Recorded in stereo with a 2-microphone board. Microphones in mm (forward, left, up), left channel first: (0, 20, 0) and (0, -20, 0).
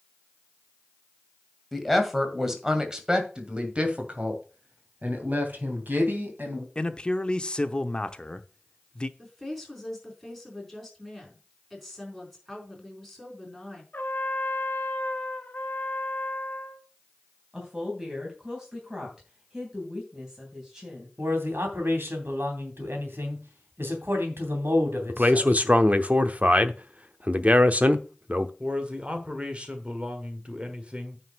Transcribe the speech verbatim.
The effort was unexpectedly difficult, and it left him giddy and In a purely civil matter, the The face was as the face of a just man. Its semblance outwardly was so benign. A full beard, closely cropped, hid the weakness of his chin. or the operation belonging to anything is according to the mode of its place was strongly fortified, and the garrison, though or the operation belonging to anything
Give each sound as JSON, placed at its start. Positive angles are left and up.
{"t": 1.7, "sound": "a woman speaking", "side_deg": 0, "distance_m": 2.0}
{"t": 6.8, "sound": "a man speaking", "side_deg": 25, "distance_m": 0.8}
{"t": 9.2, "sound": "a woman speaking", "side_deg": 0, "distance_m": 4.5}
{"t": 13.9, "sound": "a trumpet", "side_deg": 50, "distance_m": 1.2}
{"t": 17.5, "sound": "a woman speaking", "side_deg": -15, "distance_m": 3.5}
{"t": 21.2, "sound": "a man speaking", "side_deg": -75, "distance_m": 3.0}
{"t": 25.1, "sound": "a man speaking", "side_deg": -35, "distance_m": 0.8}
{"t": 28.6, "sound": "a man speaking", "side_deg": -30, "distance_m": 1.8}